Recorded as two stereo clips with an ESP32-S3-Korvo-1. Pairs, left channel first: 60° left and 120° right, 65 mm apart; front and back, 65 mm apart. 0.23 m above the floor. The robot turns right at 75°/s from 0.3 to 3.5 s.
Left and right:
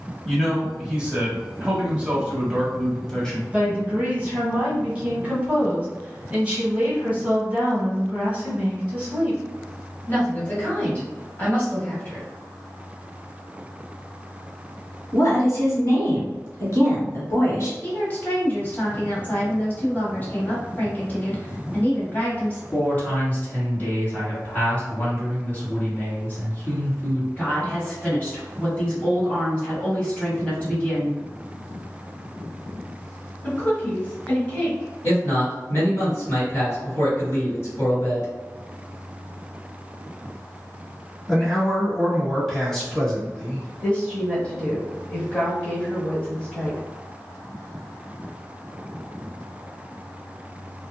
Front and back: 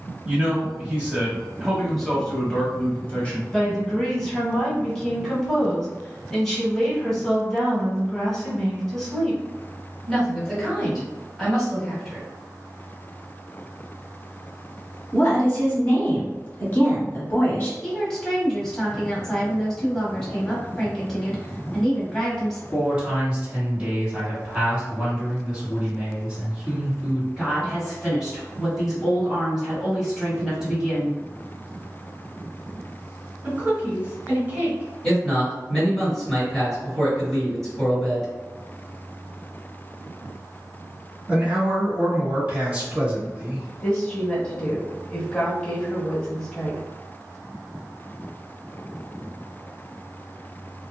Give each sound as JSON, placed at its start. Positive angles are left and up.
{"t": 0.2, "sound": "a man speaking", "azimuth_deg": 145, "distance_m": 0.9}
{"t": 3.5, "sound": "a woman speaking", "azimuth_deg": -70, "distance_m": 1.2}
{"t": 10.1, "sound": "a woman speaking", "azimuth_deg": 85, "distance_m": 1.7}
{"t": 15.1, "sound": "a woman speaking", "azimuth_deg": 40, "distance_m": 1.4}
{"t": 17.8, "sound": "a woman speaking", "azimuth_deg": 75, "distance_m": 1.0}
{"t": 22.7, "sound": "a man speaking", "azimuth_deg": 110, "distance_m": 2.0}
{"t": 27.4, "sound": "a woman speaking", "azimuth_deg": 100, "distance_m": 1.5}
{"t": 33.4, "sound": "a woman speaking", "azimuth_deg": 130, "distance_m": 1.8}
{"t": 35.0, "sound": "a man speaking", "azimuth_deg": 80, "distance_m": 1.6}
{"t": 41.3, "sound": "a man speaking", "azimuth_deg": 135, "distance_m": 1.3}
{"t": 43.8, "sound": "a woman speaking", "azimuth_deg": 35, "distance_m": 1.2}